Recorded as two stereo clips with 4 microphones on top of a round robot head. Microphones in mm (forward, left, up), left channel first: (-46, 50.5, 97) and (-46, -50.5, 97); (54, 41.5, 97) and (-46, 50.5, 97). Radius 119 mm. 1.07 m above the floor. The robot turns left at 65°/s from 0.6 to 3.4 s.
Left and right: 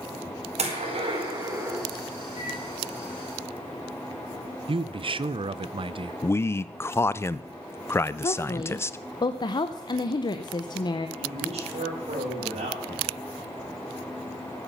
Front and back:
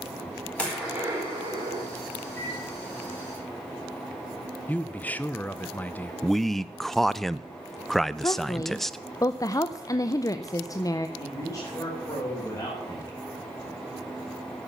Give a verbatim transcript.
You be sure of it, my dear. We caught him, cried the Hopefully, scientist. Both the helps and the hindrances to marriage.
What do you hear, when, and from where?
0.6 s a gunshot: 85° right, 4.5 m; by 1.9 s 170° right, 4.5 m
2.4 s a microwave: 60° left, 8.5 m; by 2.7 s 40° left, 8.5 m
4.7 s a man speaking: 75° right, 0.5 m
6.2 s a man speaking: 80° left, 0.5 m
8.2 s a woman speaking: 50° left, 0.7 m
11.2 s a man speaking: 65° right, 6 m